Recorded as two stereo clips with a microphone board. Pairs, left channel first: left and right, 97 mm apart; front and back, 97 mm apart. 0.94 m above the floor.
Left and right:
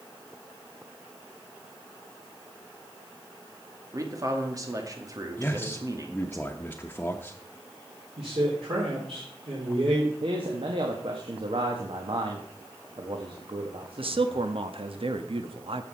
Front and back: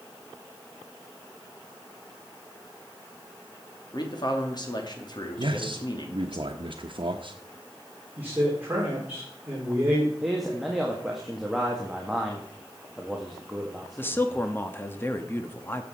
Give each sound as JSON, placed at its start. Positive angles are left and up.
{"t": 3.9, "sound": "a man speaking", "azimuth_deg": -40, "distance_m": 2.5}
{"t": 5.4, "sound": "a man speaking", "azimuth_deg": 160, "distance_m": 0.9}
{"t": 8.2, "sound": "a man speaking", "azimuth_deg": -110, "distance_m": 3.5}
{"t": 10.2, "sound": "a man speaking", "azimuth_deg": -95, "distance_m": 1.7}
{"t": 14.0, "sound": "a man speaking", "azimuth_deg": -65, "distance_m": 1.1}